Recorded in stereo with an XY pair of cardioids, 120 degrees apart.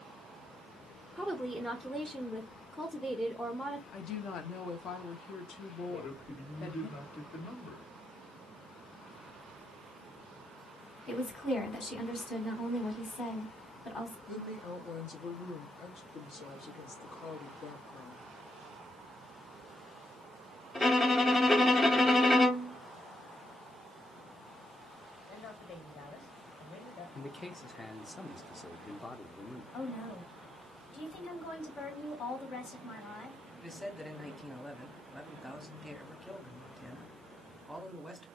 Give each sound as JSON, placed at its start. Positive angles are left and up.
{"t": 1.2, "sound": "a woman speaking", "azimuth_deg": 10, "distance_m": 0.7}
{"t": 3.9, "sound": "a woman speaking", "azimuth_deg": 60, "distance_m": 0.8}
{"t": 5.9, "sound": "a man speaking", "azimuth_deg": 60, "distance_m": 1.4}
{"t": 11.1, "sound": "a woman speaking", "azimuth_deg": 40, "distance_m": 1.3}
{"t": 14.3, "sound": "a woman speaking", "azimuth_deg": 60, "distance_m": 0.9}
{"t": 20.8, "sound": "a violin", "azimuth_deg": 25, "distance_m": 0.7}
{"t": 25.3, "sound": "a woman speaking", "azimuth_deg": 70, "distance_m": 1.5}
{"t": 27.1, "sound": "a man speaking", "azimuth_deg": 25, "distance_m": 0.6}
{"t": 29.7, "sound": "a woman speaking", "azimuth_deg": 70, "distance_m": 1.6}
{"t": 33.6, "sound": "a man speaking", "azimuth_deg": 0, "distance_m": 1.0}